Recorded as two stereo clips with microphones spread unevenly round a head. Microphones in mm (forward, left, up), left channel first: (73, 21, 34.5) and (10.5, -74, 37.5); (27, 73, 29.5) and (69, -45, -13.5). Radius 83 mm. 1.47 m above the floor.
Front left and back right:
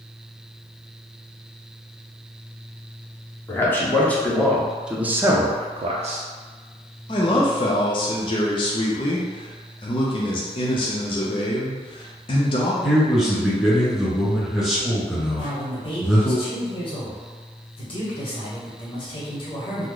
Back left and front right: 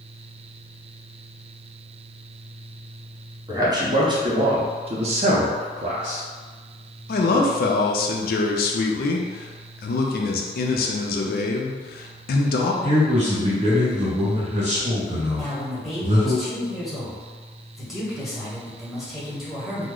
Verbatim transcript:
Perhaps you once belonged to the Selmer class. I love Fell, said Jerry sweetly, and looking as innocent as a babe. And Doc. Here was the beginning the woman had spoken of. Now, when the baby Little... was two years old, the Duke decided that they must take him to a hermit.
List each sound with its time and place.
3.5 s a man speaking: 15° right, 1.2 m; by 6.2 s 115° right, 0.5 m
7.1 s a man speaking: 110° left, 0.5 m
12.8 s a man speaking: 35° right, 1.7 m
15.4 s a man speaking: 15° left, 1.6 m